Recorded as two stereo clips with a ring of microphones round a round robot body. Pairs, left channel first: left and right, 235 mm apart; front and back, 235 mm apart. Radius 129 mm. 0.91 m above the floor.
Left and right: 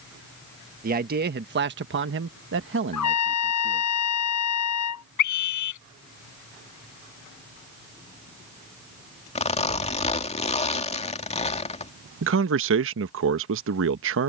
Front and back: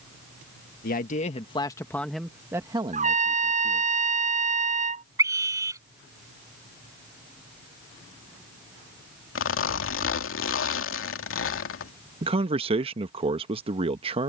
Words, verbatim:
The idea had flashed upon him that Helen might be concealed. The conversation, of course, was the real charm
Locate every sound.
0.8 s a man speaking: 45° right; by 3.9 s 130° right
2.9 s a trumpet: 120° left
5.2 s a scream: 105° left
9.3 s a zipper: 30° left
12.2 s a man speaking: 115° right